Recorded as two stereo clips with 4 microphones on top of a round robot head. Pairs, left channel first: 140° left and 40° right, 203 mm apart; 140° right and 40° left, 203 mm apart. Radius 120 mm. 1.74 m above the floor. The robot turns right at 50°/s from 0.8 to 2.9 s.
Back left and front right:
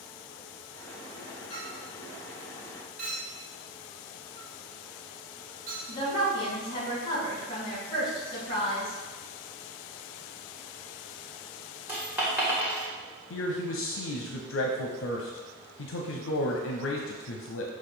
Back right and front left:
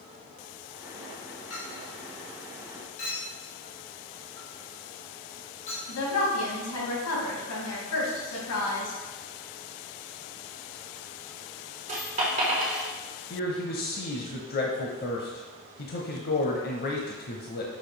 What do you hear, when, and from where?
1.5 s a clink: 155° right, 1.1 m; by 5.9 s 85° right, 1.1 m
5.9 s a woman speaking: 145° right, 2.5 m
11.9 s a dropped coin: 35° left, 1.1 m
13.3 s a man speaking: 170° left, 0.7 m